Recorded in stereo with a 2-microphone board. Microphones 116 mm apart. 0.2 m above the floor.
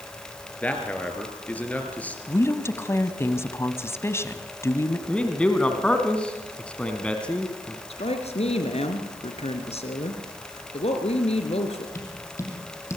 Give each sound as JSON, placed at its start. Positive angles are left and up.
{"t": 0.6, "sound": "a man speaking", "side_deg": 15, "distance_m": 3.5}
{"t": 2.3, "sound": "a woman speaking", "side_deg": 25, "distance_m": 1.1}
{"t": 5.1, "sound": "a man speaking", "side_deg": 10, "distance_m": 2.0}
{"t": 7.9, "sound": "a woman speaking", "side_deg": 65, "distance_m": 3.0}
{"t": 11.9, "sound": "tapping", "side_deg": 25, "distance_m": 5.5}